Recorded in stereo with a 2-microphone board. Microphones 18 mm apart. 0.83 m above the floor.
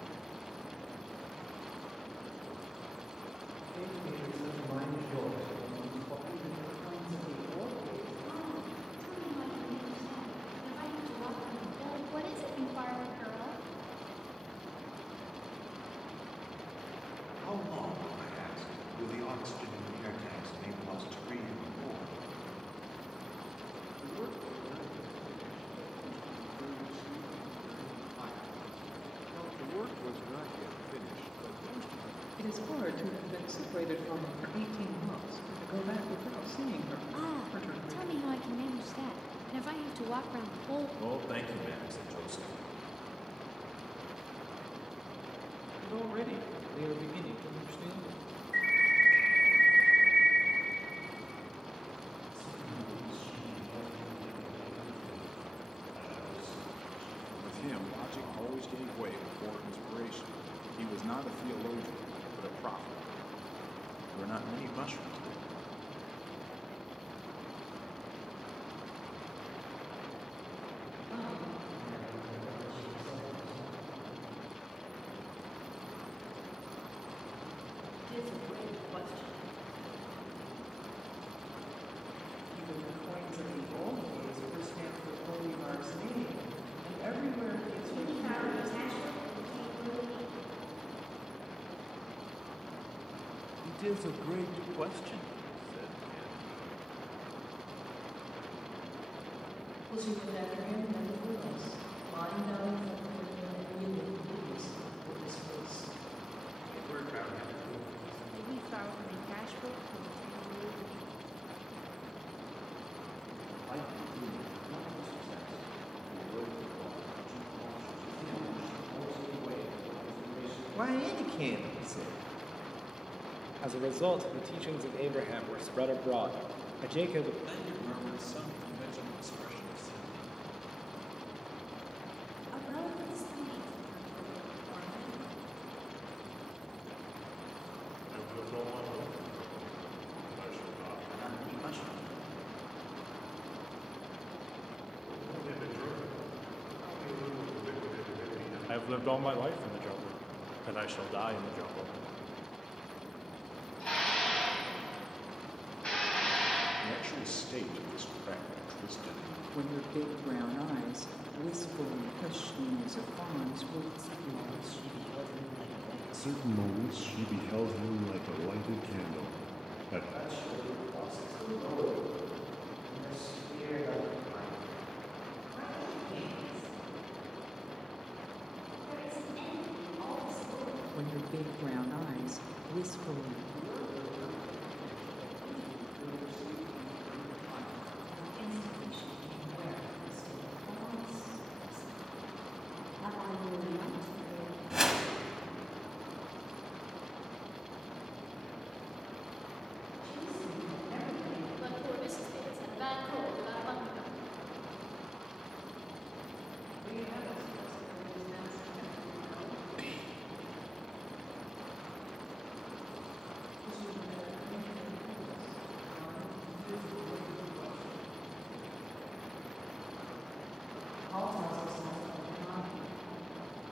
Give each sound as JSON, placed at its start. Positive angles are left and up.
{"t": 3.7, "sound": "a man speaking", "side_deg": 35, "distance_m": 3.5}
{"t": 6.3, "sound": "a woman speaking", "side_deg": 65, "distance_m": 1.5}
{"t": 8.2, "sound": "a woman speaking", "side_deg": 75, "distance_m": 3.5}
{"t": 12.1, "sound": "a woman speaking", "side_deg": -40, "distance_m": 1.5}
{"t": 17.4, "sound": "a man speaking", "side_deg": 65, "distance_m": 2.0}
{"t": 24.0, "sound": "a man speaking", "side_deg": -5, "distance_m": 1.3}
{"t": 29.6, "sound": "a man speaking", "side_deg": 15, "distance_m": 0.5}
{"t": 32.4, "sound": "a woman speaking", "side_deg": 65, "distance_m": 1.2}
{"t": 37.1, "sound": "a woman speaking", "side_deg": -10, "distance_m": 0.8}
{"t": 41.0, "sound": "a man speaking", "side_deg": 40, "distance_m": 1.2}
{"t": 45.8, "sound": "a man speaking", "side_deg": -55, "distance_m": 1.0}
{"t": 48.5, "sound": "an alarm", "side_deg": 35, "distance_m": 4.0}
{"t": 52.3, "sound": "a man speaking", "side_deg": 50, "distance_m": 5.0}
{"t": 57.4, "sound": "a man speaking", "side_deg": 40, "distance_m": 0.7}
{"t": 64.1, "sound": "a man speaking", "side_deg": 50, "distance_m": 0.7}
{"t": 71.1, "sound": "a man speaking", "side_deg": 70, "distance_m": 4.0}
{"t": 78.0, "sound": "a man speaking", "side_deg": 35, "distance_m": 3.5}
{"t": 82.5, "sound": "a woman speaking", "side_deg": -35, "distance_m": 1.5}
{"t": 87.9, "sound": "a man speaking", "side_deg": 60, "distance_m": 4.0}
{"t": 93.7, "sound": "a man speaking", "side_deg": -15, "distance_m": 0.5}
{"t": 99.9, "sound": "a woman speaking", "side_deg": 75, "distance_m": 3.0}
{"t": 106.7, "sound": "a man speaking", "side_deg": 65, "distance_m": 2.0}
{"t": 108.3, "sound": "a man speaking", "side_deg": -20, "distance_m": 0.6}
{"t": 113.5, "sound": "a man speaking", "side_deg": -40, "distance_m": 1.5}
{"t": 118.0, "sound": "a man speaking", "side_deg": 80, "distance_m": 6.0}
{"t": 120.7, "sound": "a man speaking", "side_deg": -30, "distance_m": 1.1}
{"t": 123.6, "sound": "a man speaking", "side_deg": -50, "distance_m": 0.6}
{"t": 127.4, "sound": "a man speaking", "side_deg": 15, "distance_m": 1.6}
{"t": 132.5, "sound": "a woman speaking", "side_deg": 15, "distance_m": 2.0}
{"t": 138.1, "sound": "a man speaking", "side_deg": -20, "distance_m": 2.0}
{"t": 141.1, "sound": "a man speaking", "side_deg": 30, "distance_m": 2.0}
{"t": 145.1, "sound": "a man speaking", "side_deg": -15, "distance_m": 3.0}
{"t": 148.7, "sound": "a man speaking", "side_deg": 15, "distance_m": 0.7}
{"t": 153.8, "sound": "dishes clattering", "side_deg": 75, "distance_m": 3.5}
{"t": 156.8, "sound": "a man speaking", "side_deg": 55, "distance_m": 1.1}
{"t": 159.5, "sound": "a woman speaking", "side_deg": -25, "distance_m": 0.9}
{"t": 164.0, "sound": "a man speaking", "side_deg": -20, "distance_m": 1.5}
{"t": 166.1, "sound": "a man speaking", "side_deg": -10, "distance_m": 0.6}
{"t": 170.1, "sound": "a man speaking", "side_deg": 50, "distance_m": 5.0}
{"t": 175.5, "sound": "a man speaking", "side_deg": 55, "distance_m": 3.5}
{"t": 178.8, "sound": "a woman speaking", "side_deg": 65, "distance_m": 6.0}
{"t": 180.9, "sound": "a woman speaking", "side_deg": -35, "distance_m": 0.7}
{"t": 183.5, "sound": "a man speaking", "side_deg": -20, "distance_m": 2.5}
{"t": 188.1, "sound": "a woman speaking", "side_deg": 60, "distance_m": 3.5}
{"t": 190.7, "sound": "a woman speaking", "side_deg": -20, "distance_m": 1.3}
{"t": 194.7, "sound": "a whoosh", "side_deg": -20, "distance_m": 1.3}
{"t": 200.0, "sound": "a woman speaking", "side_deg": 75, "distance_m": 4.5}
{"t": 201.6, "sound": "a woman speaking", "side_deg": 0, "distance_m": 2.5}
{"t": 206.8, "sound": "a woman speaking", "side_deg": 60, "distance_m": 4.5}
{"t": 209.8, "sound": "whispering", "side_deg": -50, "distance_m": 0.8}
{"t": 213.6, "sound": "a woman speaking", "side_deg": 65, "distance_m": 6.5}
{"t": 216.4, "sound": "a man speaking", "side_deg": 35, "distance_m": 4.0}
{"t": 221.1, "sound": "a woman speaking", "side_deg": 35, "distance_m": 3.5}